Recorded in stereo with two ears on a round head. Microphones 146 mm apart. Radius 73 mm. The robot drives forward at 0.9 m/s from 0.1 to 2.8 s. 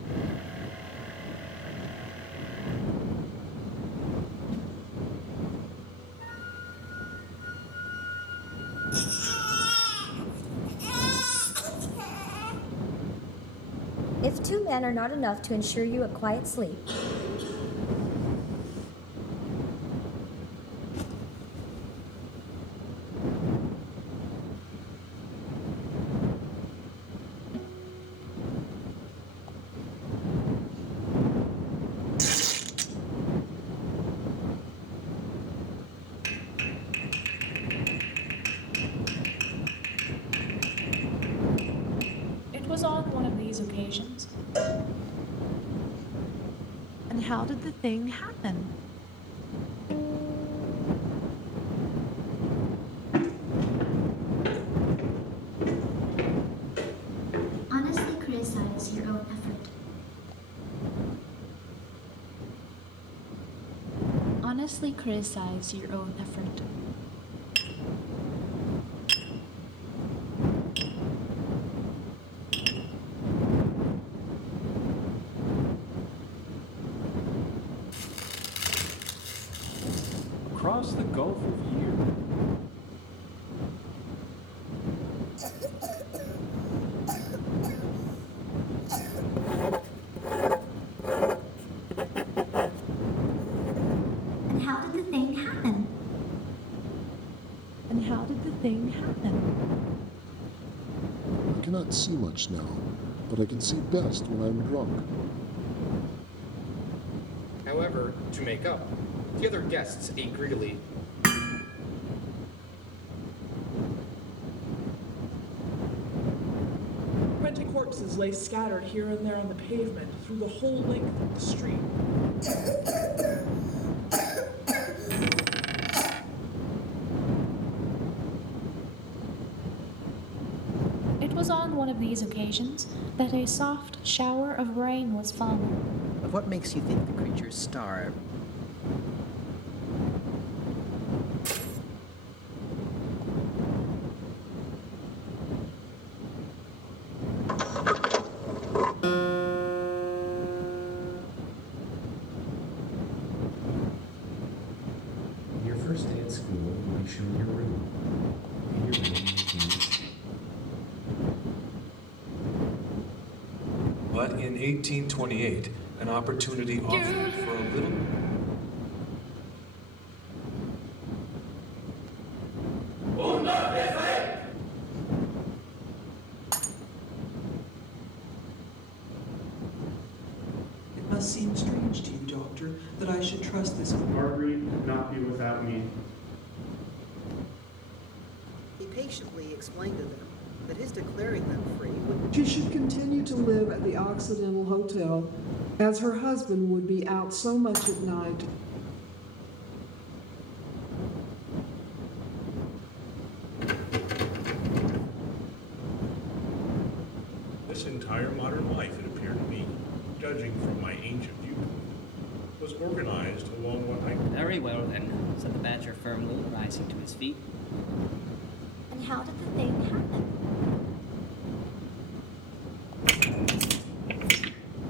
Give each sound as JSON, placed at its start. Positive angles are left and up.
{"t": 4.5, "sound": "a whoosh", "side_deg": 35, "distance_m": 8.0}
{"t": 6.2, "sound": "a flute", "side_deg": 80, "distance_m": 9.5}
{"t": 8.9, "sound": "a baby crying", "side_deg": 15, "distance_m": 4.5}
{"t": 14.2, "sound": "a woman speaking", "side_deg": 20, "distance_m": 1.1}
{"t": 16.9, "sound": "a cough", "side_deg": 25, "distance_m": 6.0}
{"t": 20.9, "sound": "a bird", "side_deg": 40, "distance_m": 0.9}
{"t": 27.5, "sound": "a guitar", "side_deg": 0, "distance_m": 5.5}
{"t": 32.2, "sound": "tearing paper", "side_deg": -65, "distance_m": 1.0}
{"t": 36.2, "sound": "a clap", "side_deg": -20, "distance_m": 3.5}
{"t": 42.5, "sound": "a woman speaking", "side_deg": -35, "distance_m": 3.5}
{"t": 44.5, "sound": "a cowbell", "side_deg": -5, "distance_m": 7.0}
{"t": 47.1, "sound": "a woman speaking", "side_deg": 5, "distance_m": 0.7}
{"t": 49.9, "sound": "a guitar", "side_deg": 50, "distance_m": 0.9}
{"t": 53.1, "sound": "footsteps", "side_deg": 25, "distance_m": 8.5}
{"t": 57.7, "sound": "a woman speaking", "side_deg": 70, "distance_m": 8.0}
{"t": 64.4, "sound": "a woman speaking", "side_deg": -30, "distance_m": 1.1}
{"t": 67.5, "sound": "tapping", "side_deg": -50, "distance_m": 2.5}
{"t": 77.9, "sound": "a crack", "side_deg": 70, "distance_m": 5.0}
{"t": 80.5, "sound": "a man speaking", "side_deg": 35, "distance_m": 1.6}
{"t": 85.4, "sound": "a cough", "side_deg": -20, "distance_m": 0.9}
{"t": 89.4, "sound": "writing", "side_deg": 5, "distance_m": 0.5}
{"t": 94.5, "sound": "a woman speaking", "side_deg": -10, "distance_m": 6.5}
{"t": 97.9, "sound": "a woman speaking", "side_deg": -35, "distance_m": 0.7}
{"t": 101.5, "sound": "a man speaking", "side_deg": -25, "distance_m": 0.5}
{"t": 107.7, "sound": "a man speaking", "side_deg": 55, "distance_m": 2.5}
{"t": 111.2, "sound": "hammering", "side_deg": -10, "distance_m": 4.5}
{"t": 117.4, "sound": "a woman speaking", "side_deg": -55, "distance_m": 1.4}
{"t": 122.4, "sound": "a cough", "side_deg": 0, "distance_m": 7.5}
{"t": 125.1, "sound": "a dropped coin", "side_deg": -60, "distance_m": 0.6}
{"t": 131.2, "sound": "a woman speaking", "side_deg": -35, "distance_m": 1.4}
{"t": 136.2, "sound": "a man speaking", "side_deg": 5, "distance_m": 0.6}
{"t": 141.4, "sound": "a gunshot", "side_deg": -50, "distance_m": 1.9}
{"t": 147.5, "sound": "a sliding door", "side_deg": 5, "distance_m": 0.8}
{"t": 149.0, "sound": "a guitar", "side_deg": 35, "distance_m": 4.5}
{"t": 155.6, "sound": "a man speaking", "side_deg": 70, "distance_m": 9.5}
{"t": 158.9, "sound": "a bird", "side_deg": 20, "distance_m": 3.0}
{"t": 164.1, "sound": "a man speaking", "side_deg": -35, "distance_m": 3.0}
{"t": 166.9, "sound": "singing", "side_deg": -25, "distance_m": 1.2}
{"t": 173.2, "sound": "a shout", "side_deg": -15, "distance_m": 0.8}
{"t": 176.5, "sound": "breaking glass", "side_deg": -20, "distance_m": 2.0}
{"t": 181.0, "sound": "a woman speaking", "side_deg": 40, "distance_m": 6.0}
{"t": 184.1, "sound": "a man speaking", "side_deg": 45, "distance_m": 7.5}
{"t": 188.8, "sound": "a man speaking", "side_deg": -70, "distance_m": 1.7}
{"t": 192.3, "sound": "a woman speaking", "side_deg": -45, "distance_m": 1.6}
{"t": 197.8, "sound": "breaking glass", "side_deg": -20, "distance_m": 5.0}
{"t": 203.6, "sound": "a rattle", "side_deg": 60, "distance_m": 2.0}
{"t": 207.7, "sound": "a man speaking", "side_deg": 50, "distance_m": 3.5}
{"t": 214.3, "sound": "a man speaking", "side_deg": 45, "distance_m": 1.4}
{"t": 218.9, "sound": "a woman speaking", "side_deg": -30, "distance_m": 3.0}
{"t": 223.1, "sound": "a pop", "side_deg": -40, "distance_m": 1.1}